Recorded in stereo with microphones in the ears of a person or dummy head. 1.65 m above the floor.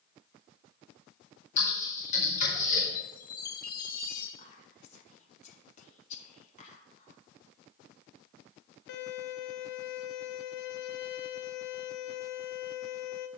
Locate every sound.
1.6 s typing on a keyboard: 45° left (ahead or behind), 2.5 m
3.0 s a chime: 55° left (ahead or behind), 0.8 m
4.4 s whispering: 50° left (ahead or behind), 2 m
8.9 s a violin: 65° left (ahead or behind), 0.7 m